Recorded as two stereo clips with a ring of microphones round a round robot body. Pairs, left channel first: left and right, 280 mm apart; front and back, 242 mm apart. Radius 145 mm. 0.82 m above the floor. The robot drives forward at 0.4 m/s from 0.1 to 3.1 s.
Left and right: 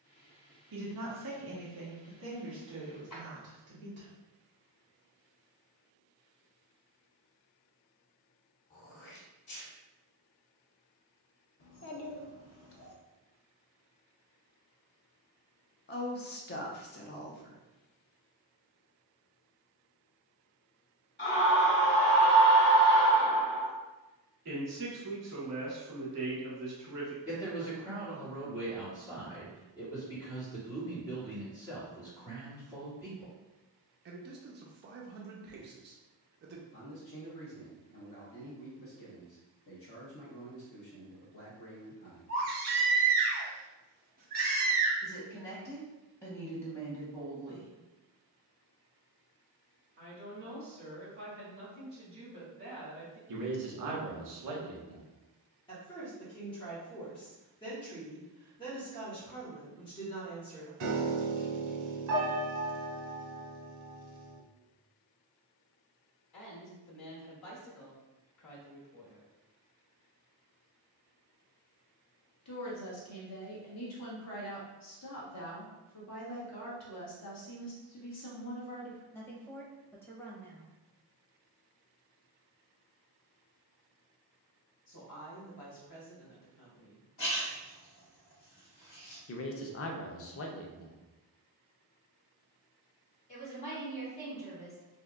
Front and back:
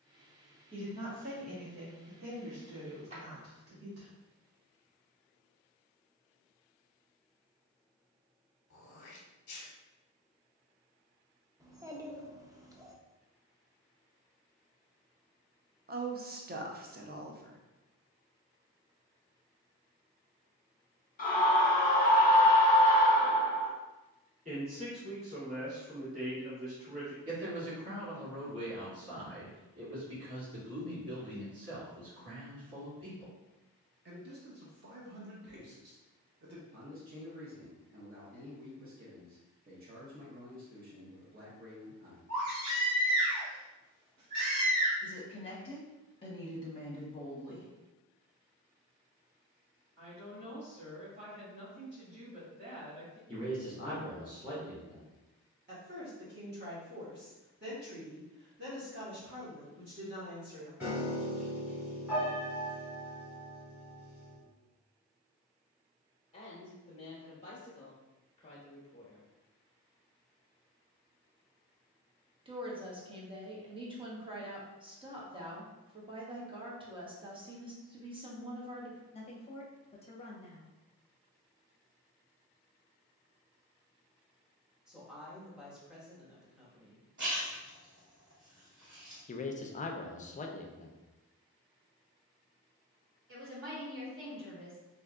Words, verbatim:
He did not say anything, but they understood it was not to be done. Aduh. Oh, stuff, said Oliver. In six weeks or less from the date of this terrific... If there was a crowd on the roadway outside, it was because the gloomy building itself was crammed full of people. At a distance of five hundred paces, at the... On this chain of reasoning, and without any weak misgivings, they charged my growing suspicion with a black ring on it. Is it connected? Anita demanded boldly. I don't know, sir. If I had nothing to do but that, I think... He raised his eyebrows slightly at them. At first the king tried force, then treaty, then a Scottish parliament, which did not answer at all. And the man had a bicycle, cried the reporter. Towards us came they, and each one cried out, Stop thou, for by thy garb to us thou seemest to be some one of our... Nothing for it but to run now. So I, the vice president of the company... He raised his eyebrows slightly at them. It was a mighty near thing, Jervis.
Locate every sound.
0.7 s a woman speaking: 110° right, 1.2 m; by 4.1 s 140° right, 1.7 m
3.1 s a drawer: 115° left, 1.9 m
8.7 s throat clearing: 40° left, 1.0 m
11.6 s a child speaking: 105° left, 0.6 m
15.9 s a woman speaking: 135° left, 0.7 m
21.2 s a scream: 45° left, 1.3 m
24.4 s a man speaking: 115° right, 1.9 m
27.2 s a man speaking: 165° left, 1.8 m
34.0 s a man speaking: 140° right, 0.5 m
36.7 s a man speaking: 130° left, 1.1 m
42.3 s a baby crying: 150° right, 1.1 m
45.0 s a woman speaking: 20° left, 1.0 m
50.0 s a woman speaking: 140° right, 1.9 m
53.3 s a man speaking: 110° right, 1.3 m
55.7 s a woman speaking: 155° left, 1.4 m
60.8 s a piano: 95° right, 0.8 m
66.3 s a woman speaking: 65° left, 1.1 m
72.5 s a woman speaking: 110° left, 1.1 m
79.1 s a woman speaking: 20° left, 0.7 m
84.9 s a woman speaking: 95° left, 1.3 m
87.2 s a splash: 140° left, 1.5 m
89.3 s a man speaking: 60° left, 0.5 m
93.3 s a woman speaking: 155° left, 1.9 m